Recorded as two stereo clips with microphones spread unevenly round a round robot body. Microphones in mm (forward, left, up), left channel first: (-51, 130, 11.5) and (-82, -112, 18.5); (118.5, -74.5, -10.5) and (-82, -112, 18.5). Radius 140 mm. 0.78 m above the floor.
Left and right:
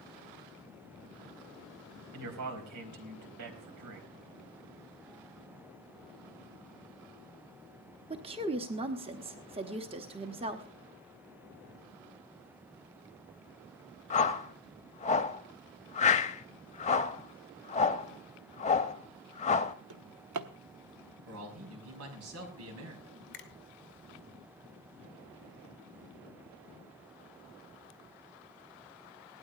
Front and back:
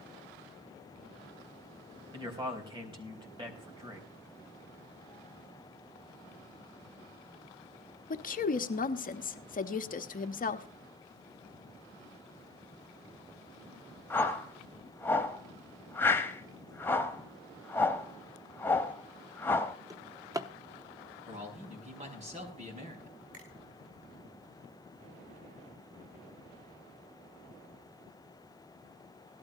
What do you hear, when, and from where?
2.1 s a man speaking: 100° right, 4 m
8.1 s a woman speaking: 30° right, 1.0 m
14.1 s a whoosh: 95° left, 0.6 m
19.9 s a drawer: 95° right, 1.0 m
21.3 s a man speaking: 115° right, 5.5 m
23.3 s a finger snap: 125° left, 1.4 m